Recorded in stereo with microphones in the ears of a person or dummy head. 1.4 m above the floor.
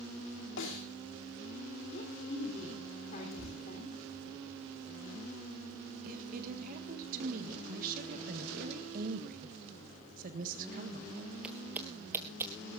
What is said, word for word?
If it had happened to me, I should have been very angry, said Missus Carlyle.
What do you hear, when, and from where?
0.6 s a snare drum: 65° left (ahead or behind), 3 m
1.9 s a woman speaking: 45° left (ahead or behind), 4 m
3.3 s tearing paper: 65° left (ahead or behind), 7 m
6.0 s a woman speaking: 50° right (ahead or behind), 1.7 m
11.4 s footsteps: 10° right (ahead or behind), 1.6 m; by 12.8 s 15° right (ahead or behind), 2 m